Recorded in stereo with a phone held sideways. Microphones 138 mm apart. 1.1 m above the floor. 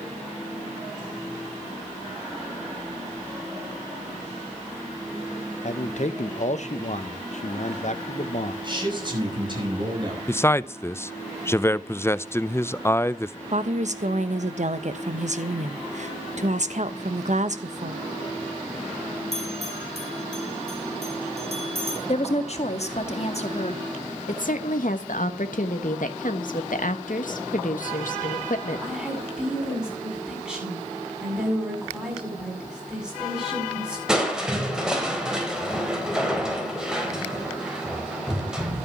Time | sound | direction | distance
5.6 | a man speaking | 60° left (ahead or behind) | 1.2 m
8.6 | a man speaking | 35° right (ahead or behind) | 7 m
10.3 | a man speaking | 20° left (ahead or behind) | 0.5 m
13.5 | a woman speaking | 60° right (ahead or behind) | 1.3 m
19.3 | a bell | 50° right (ahead or behind) | 3 m
22.1 | a woman speaking | 50° left (ahead or behind) | 2 m
24.3 | a woman speaking | 75° left (ahead or behind) | 1.2 m
28.8 | a woman speaking | 5° right (ahead or behind) | 7.5 m
34.1 | crushing | 5° right (ahead or behind) | 4 m